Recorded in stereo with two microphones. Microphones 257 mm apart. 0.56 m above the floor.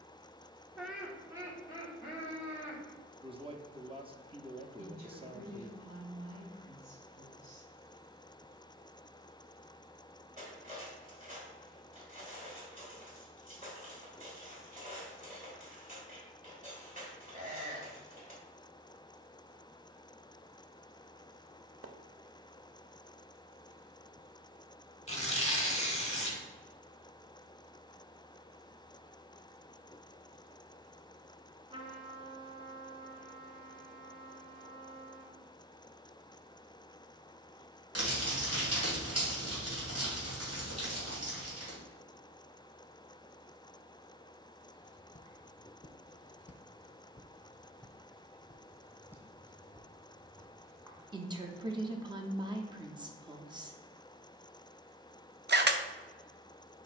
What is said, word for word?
It was like the last people up there, the sound of interpreted upon my principles.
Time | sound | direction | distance
0.8 | laughter | centre (ahead or behind) | 1.5 m
3.2 | a man speaking | 20° right (ahead or behind) | 0.6 m
4.8 | a woman speaking | 40° right (ahead or behind) | 3 m
10.4 | cutlery clinking | 30° right (ahead or behind) | 2.0 m
17.3 | a squeak | 30° right (ahead or behind) | 1.8 m
21.8 | a splash | 65° right (ahead or behind) | 0.6 m
25.1 | tearing paper | 25° left (ahead or behind) | 1.3 m
31.7 | a trumpet | 20° right (ahead or behind) | 1.2 m
38.0 | crumpling | 65° right (ahead or behind) | 2.5 m
44.8 | footsteps | 25° left (ahead or behind) | 1.2 m
51.1 | a woman speaking | 15° right (ahead or behind) | 0.7 m
55.5 | a camera shutter | 40° right (ahead or behind) | 0.5 m